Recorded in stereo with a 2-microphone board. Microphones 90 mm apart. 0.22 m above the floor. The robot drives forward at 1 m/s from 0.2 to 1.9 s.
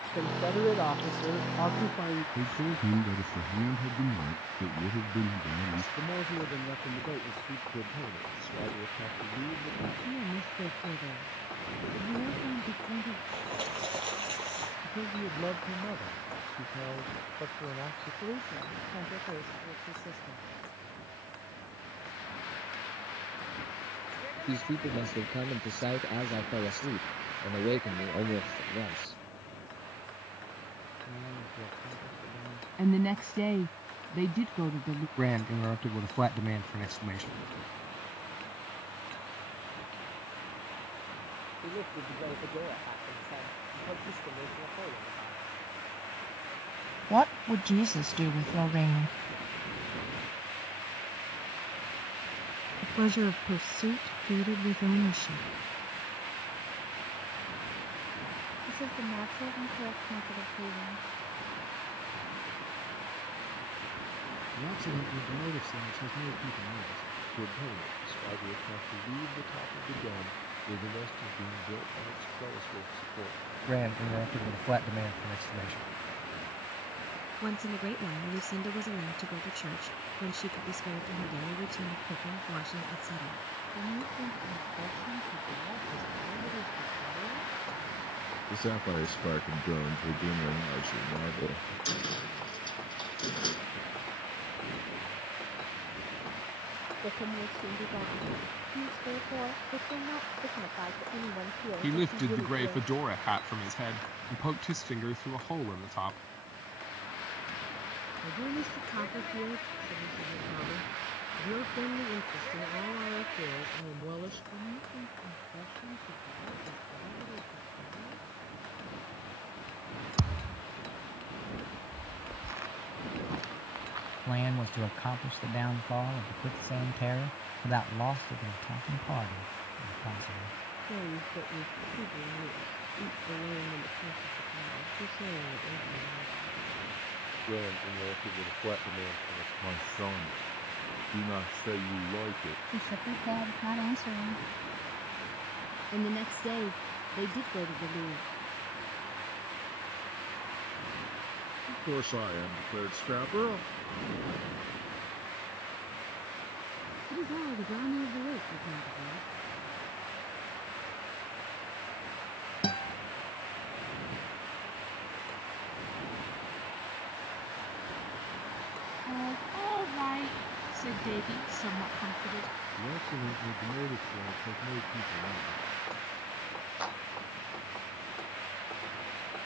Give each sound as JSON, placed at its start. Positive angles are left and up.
{"t": 0.1, "sound": "a woman speaking", "side_deg": 25}
{"t": 2.4, "sound": "a man speaking", "side_deg": -20}
{"t": 6.0, "sound": "a man speaking", "side_deg": 50}
{"t": 7.7, "sound": "a man speaking", "side_deg": 60}
{"t": 10.0, "sound": "a woman speaking", "side_deg": 15}
{"t": 13.3, "sound": "crushing", "side_deg": -65}
{"t": 14.8, "sound": "a man speaking", "side_deg": -5}
{"t": 18.2, "sound": "a woman speaking", "side_deg": -35}
{"t": 24.5, "sound": "a man speaking", "side_deg": -65}
{"t": 31.1, "sound": "a man speaking", "side_deg": 20}
{"t": 32.8, "sound": "a woman speaking", "side_deg": -20}
{"t": 35.2, "sound": "a man speaking", "side_deg": -5}
{"t": 41.6, "sound": "a man speaking", "side_deg": -75}
{"t": 47.1, "sound": "a woman speaking", "side_deg": -10}
{"t": 52.8, "sound": "a woman speaking", "side_deg": -55}
{"t": 58.7, "sound": "a woman speaking", "side_deg": -15}
{"t": 64.6, "sound": "a man speaking", "side_deg": -55}
{"t": 67.3, "sound": "a man speaking", "side_deg": 55}
{"t": 73.7, "sound": "a man speaking", "side_deg": -15}
{"t": 77.4, "sound": "a woman speaking", "side_deg": 5}
{"t": 83.8, "sound": "a woman speaking", "side_deg": -30}
{"t": 88.5, "sound": "a man speaking", "side_deg": 60}
{"t": 91.8, "sound": "a cupboard door", "side_deg": 65}
{"t": 97.0, "sound": "a woman speaking", "side_deg": -45}
{"t": 101.8, "sound": "a man speaking", "side_deg": 0}
{"t": 108.2, "sound": "a woman speaking", "side_deg": -55}
{"t": 114.5, "sound": "a woman speaking", "side_deg": 20}
{"t": 120.2, "sound": "a thud", "side_deg": -50}
{"t": 121.5, "sound": "footsteps", "side_deg": -25}
{"t": 124.3, "sound": "a man speaking", "side_deg": 20}
{"t": 130.9, "sound": "a woman speaking", "side_deg": 40}
{"t": 137.5, "sound": "a man speaking", "side_deg": 5}
{"t": 139.6, "sound": "a man speaking", "side_deg": -15}
{"t": 142.7, "sound": "a woman speaking", "side_deg": -35}
{"t": 145.9, "sound": "a woman speaking", "side_deg": 20}
{"t": 151.7, "sound": "a man speaking", "side_deg": -55}
{"t": 157.1, "sound": "a woman speaking", "side_deg": -50}
{"t": 162.6, "sound": "a guitar", "side_deg": 70}
{"t": 169.1, "sound": "a woman speaking", "side_deg": 0}
{"t": 172.8, "sound": "a man speaking", "side_deg": -55}
{"t": 176.8, "sound": "a clap", "side_deg": -15}